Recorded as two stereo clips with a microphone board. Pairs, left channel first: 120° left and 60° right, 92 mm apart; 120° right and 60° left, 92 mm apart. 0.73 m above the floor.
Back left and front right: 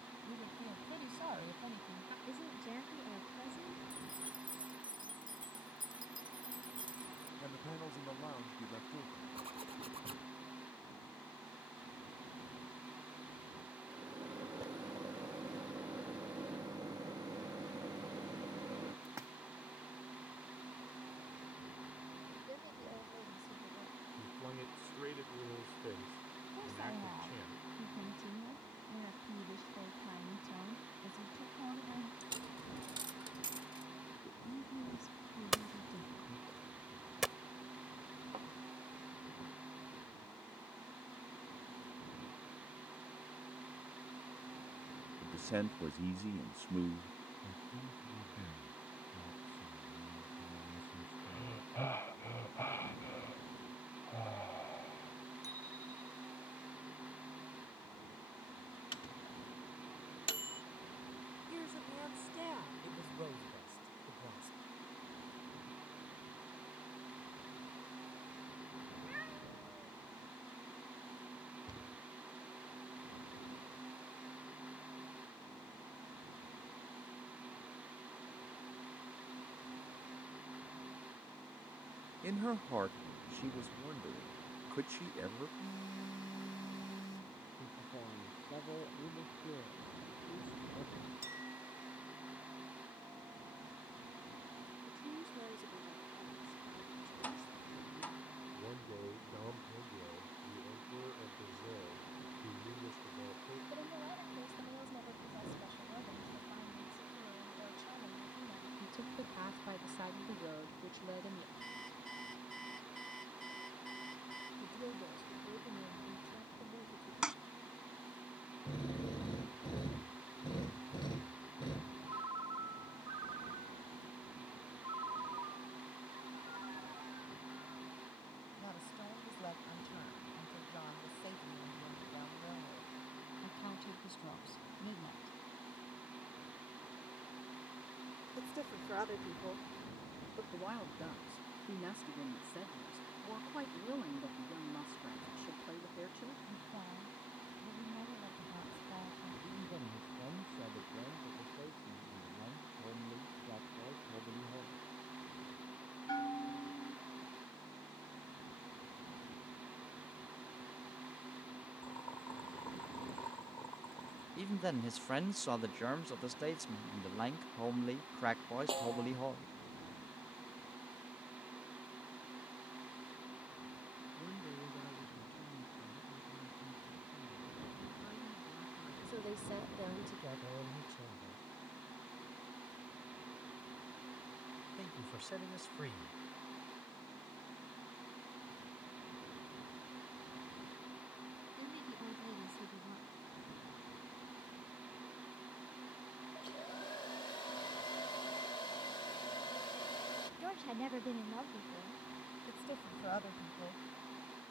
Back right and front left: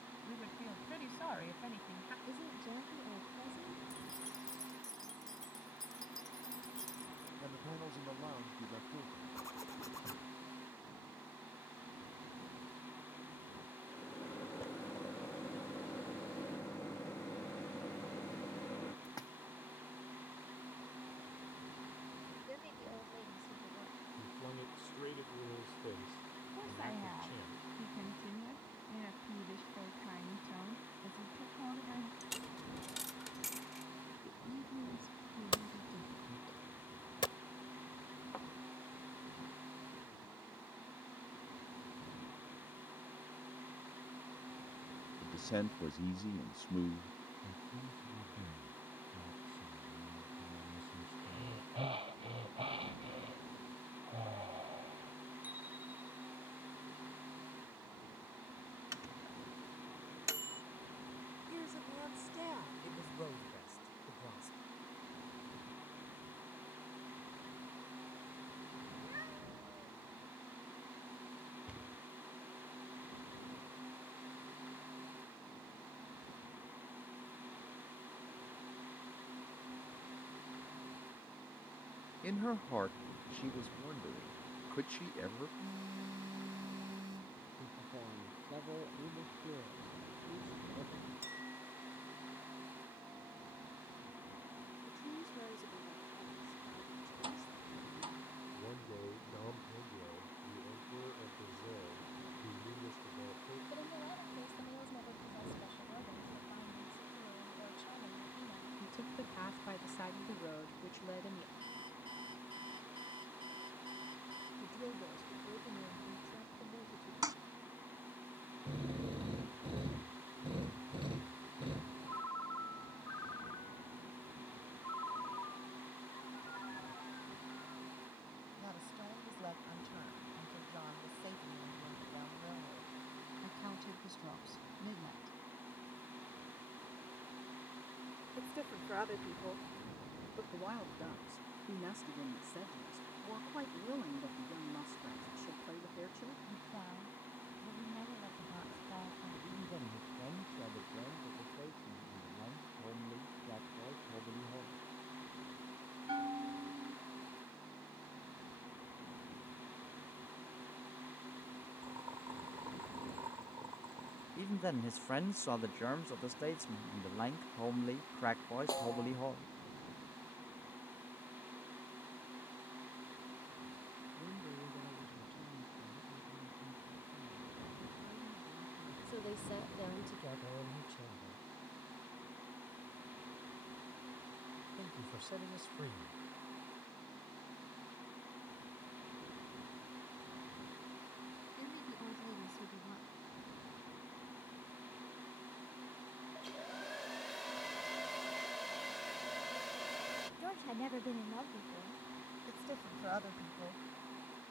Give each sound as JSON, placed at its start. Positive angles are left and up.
{"t": 0.2, "sound": "a woman speaking", "azimuth_deg": -45}
{"t": 2.3, "sound": "a woman speaking", "azimuth_deg": 25}
{"t": 3.9, "sound": "keys jangling", "azimuth_deg": -35}
{"t": 7.4, "sound": "a man speaking", "azimuth_deg": 70}
{"t": 9.3, "sound": "a zipper", "azimuth_deg": -65}
{"t": 13.9, "sound": "a microwave", "azimuth_deg": -70}
{"t": 19.1, "sound": "a splash", "azimuth_deg": -100}
{"t": 22.5, "sound": "a woman speaking", "azimuth_deg": -20}
{"t": 24.2, "sound": "a man speaking", "azimuth_deg": -125}
{"t": 26.6, "sound": "a woman speaking", "azimuth_deg": -15}
{"t": 32.2, "sound": "a dropped coin", "azimuth_deg": -25}
{"t": 34.1, "sound": "a woman speaking", "azimuth_deg": 60}
{"t": 35.5, "sound": "hammering", "azimuth_deg": -145}
{"t": 38.3, "sound": "a thud", "azimuth_deg": -55}
{"t": 45.2, "sound": "a man speaking", "azimuth_deg": -110}
{"t": 47.4, "sound": "a man speaking", "azimuth_deg": 50}
{"t": 51.2, "sound": "breathing", "azimuth_deg": 55}
{"t": 55.4, "sound": "a bicycle bell", "azimuth_deg": -10}
{"t": 58.9, "sound": "a microwave", "azimuth_deg": 110}
{"t": 61.5, "sound": "a woman speaking", "azimuth_deg": 5}
{"t": 62.8, "sound": "a man speaking", "azimuth_deg": -60}
{"t": 69.0, "sound": "a cat meowing", "azimuth_deg": 15}
{"t": 71.7, "sound": "a thud", "azimuth_deg": -20}
{"t": 82.2, "sound": "a man speaking", "azimuth_deg": -65}
{"t": 85.6, "sound": "a phone buzzing", "azimuth_deg": 85}
{"t": 87.6, "sound": "a man speaking", "azimuth_deg": 90}
{"t": 91.2, "sound": "a clink", "azimuth_deg": 0}
{"t": 94.9, "sound": "a woman speaking", "azimuth_deg": -80}
{"t": 97.2, "sound": "tapping", "azimuth_deg": 50}
{"t": 98.5, "sound": "a man speaking", "azimuth_deg": -95}
{"t": 103.7, "sound": "a woman speaking", "azimuth_deg": -95}
{"t": 108.8, "sound": "a woman speaking", "azimuth_deg": -70}
{"t": 111.6, "sound": "an alarm clock", "azimuth_deg": 35}
{"t": 114.6, "sound": "a woman speaking", "azimuth_deg": -20}
{"t": 117.2, "sound": "a toilet flushing", "azimuth_deg": 20}
{"t": 118.7, "sound": "a drill", "azimuth_deg": 85}
{"t": 122.1, "sound": "a ringtone", "azimuth_deg": -75}
{"t": 128.6, "sound": "a woman speaking", "azimuth_deg": 90}
{"t": 133.4, "sound": "a woman speaking", "azimuth_deg": 100}
{"t": 138.4, "sound": "a woman speaking", "azimuth_deg": -10}
{"t": 140.5, "sound": "a woman speaking", "azimuth_deg": 10}
{"t": 146.5, "sound": "a woman speaking", "azimuth_deg": -40}
{"t": 149.4, "sound": "a man speaking", "azimuth_deg": -45}
{"t": 156.1, "sound": "a bell", "azimuth_deg": 80}
{"t": 161.8, "sound": "boiling", "azimuth_deg": 85}
{"t": 164.4, "sound": "a man speaking", "azimuth_deg": -150}
{"t": 168.7, "sound": "a snare drum", "azimuth_deg": -75}
{"t": 174.2, "sound": "a woman speaking", "azimuth_deg": 45}
{"t": 179.1, "sound": "a woman speaking", "azimuth_deg": -95}
{"t": 184.8, "sound": "a man speaking", "azimuth_deg": 35}
{"t": 191.6, "sound": "a woman speaking", "azimuth_deg": -75}
{"t": 196.3, "sound": "a hair dryer", "azimuth_deg": 150}
{"t": 200.4, "sound": "a woman speaking", "azimuth_deg": -115}
{"t": 202.5, "sound": "a woman speaking", "azimuth_deg": 105}